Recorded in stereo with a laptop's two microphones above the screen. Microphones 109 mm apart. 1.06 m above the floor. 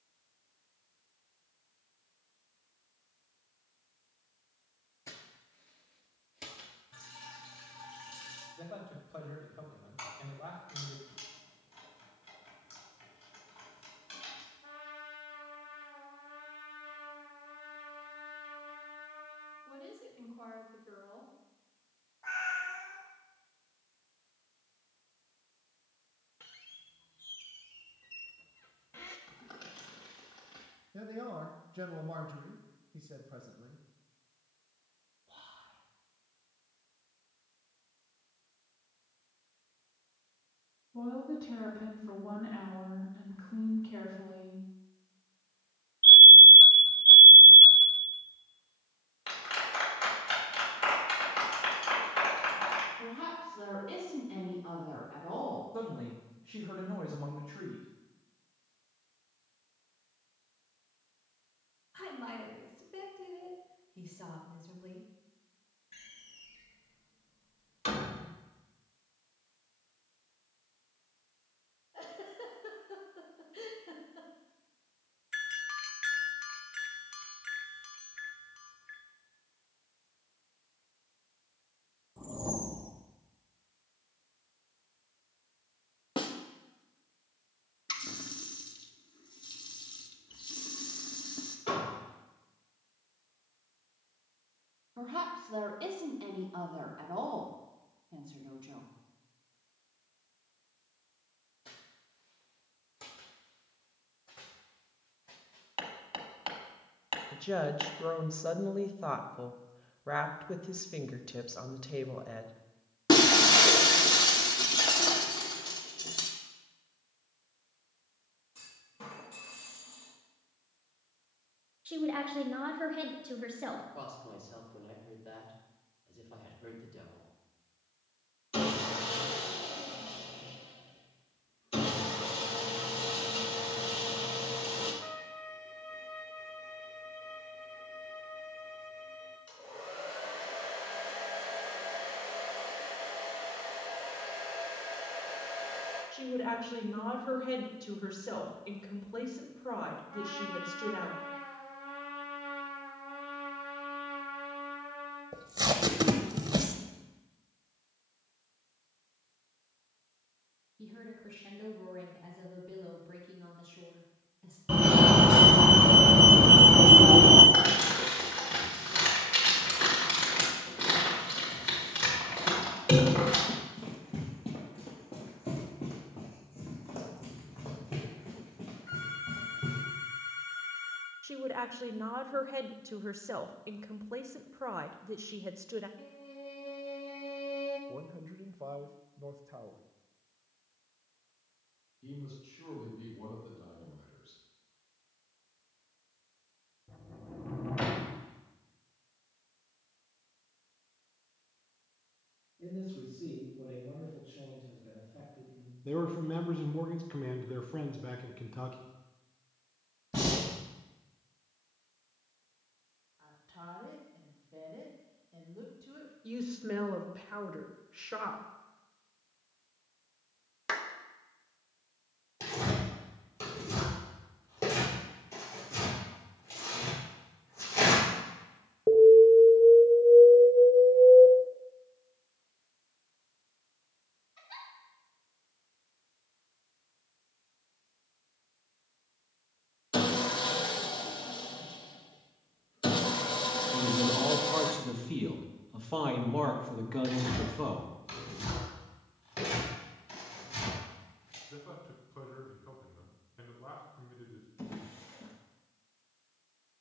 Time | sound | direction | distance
5.1 | footsteps | 30° left (ahead or behind) | 1.1 m
6.9 | dripping | 45° left (ahead or behind) | 3 m
8.6 | a man speaking | 85° left | 2 m
10.0 | keys jangling | 70° left (ahead or behind) | 4 m
14.6 | a trumpet | 55° left (ahead or behind) | 1.5 m
19.7 | a woman speaking | 60° left (ahead or behind) | 2.5 m
22.2 | a cat meowing | 35° left (ahead or behind) | 2 m
26.4 | a squeak | 25° left (ahead or behind) | 0.5 m
29.3 | crumpling | 45° left (ahead or behind) | 1.7 m
30.9 | a man speaking | 40° right (ahead or behind) | 0.8 m
35.3 | whispering | 55° right (ahead or behind) | 0.8 m
40.9 | a woman speaking | 35° left (ahead or behind) | 3 m
46.0 | a fire alarm | 25° left (ahead or behind) | 1.6 m
49.3 | a clap | 55° left (ahead or behind) | 3.5 m
53.0 | a woman speaking | 65° left (ahead or behind) | 3.5 m
55.7 | a man speaking | 35° left (ahead or behind) | 1.3 m
61.9 | a woman speaking | 20° left (ahead or behind) | 1.6 m
65.9 | a door slam | 80° left | 1.1 m
71.9 | a giggle | 65° left (ahead or behind) | 1.2 m
75.3 | a doorbell | 5° right (ahead or behind) | 0.6 m
82.2 | a whoosh | 5° right (ahead or behind) | 0.7 m
86.2 | a snare drum | 55° left (ahead or behind) | 0.7 m
87.9 | a running tap | 45° left (ahead or behind) | 0.6 m
91.7 | a door slam | 55° left (ahead or behind) | 2 m
95.0 | a woman speaking | 45° right (ahead or behind) | 0.8 m
101.7 | footsteps | 60° left (ahead or behind) | 2.5 m
105.8 | hammering | 60° right (ahead or behind) | 0.8 m
107.3 | a woman speaking | 5° left (ahead or behind) | 0.8 m
113.1 | breaking glass | 40° left (ahead or behind) | 0.7 m
118.5 | a clunk | 70° left (ahead or behind) | 1.9 m
121.8 | a woman speaking | 10° right (ahead or behind) | 0.9 m
123.9 | a woman speaking | 65° left (ahead or behind) | 2.5 m
128.5 | sawing | 65° left (ahead or behind) | 1.5 m
135.0 | a violin | 30° left (ahead or behind) | 1.4 m
139.5 | a hair dryer | 50° left (ahead or behind) | 4 m
146.1 | a woman speaking | 40° left (ahead or behind) | 1.5 m
150.1 | a trumpet | 55° left (ahead or behind) | 2.5 m
155.3 | tape being pulled | 40° right (ahead or behind) | 0.6 m
160.8 | a woman speaking | 15° left (ahead or behind) | 1.8 m
164.7 | a fire alarm | 5° right (ahead or behind) | 1.4 m
167.5 | crumpling | 20° left (ahead or behind) | 1.6 m
173.5 | running footsteps | 50° left (ahead or behind) | 1.8 m
178.9 | a phone ringing | 40° left (ahead or behind) | 4 m
181.2 | a woman speaking | 30° right (ahead or behind) | 0.5 m
186.0 | a violin | 65° left (ahead or behind) | 0.8 m
187.9 | a man speaking | 30° right (ahead or behind) | 0.6 m
192.0 | a man speaking | 75° left (ahead or behind) | 1.7 m
196.9 | a sliding door | 10° left (ahead or behind) | 0.6 m
202.6 | a man speaking | 70° left (ahead or behind) | 3 m
205.8 | a man speaking | 10° left (ahead or behind) | 0.9 m
210.1 | breathing | 30° left (ahead or behind) | 2.5 m
213.2 | a woman speaking | 25° right (ahead or behind) | 1.0 m
216.2 | a woman speaking | 10° right (ahead or behind) | 0.8 m
220.7 | a clap | 10° left (ahead or behind) | 0.5 m
222.4 | tearing paper | 30° left (ahead or behind) | 3.5 m
228.9 | an alarm | centre (ahead or behind) | 0.6 m
234.4 | a giggle | 50° left (ahead or behind) | 2.5 m
239.9 | sawing | 50° left (ahead or behind) | 0.5 m
243.7 | a man speaking | 10° left (ahead or behind) | 0.9 m
247.0 | tearing paper | 75° left (ahead or behind) | 4 m
251.5 | a man speaking | 30° left (ahead or behind) | 2.5 m
254.6 | a drawer | 25° left (ahead or behind) | 0.8 m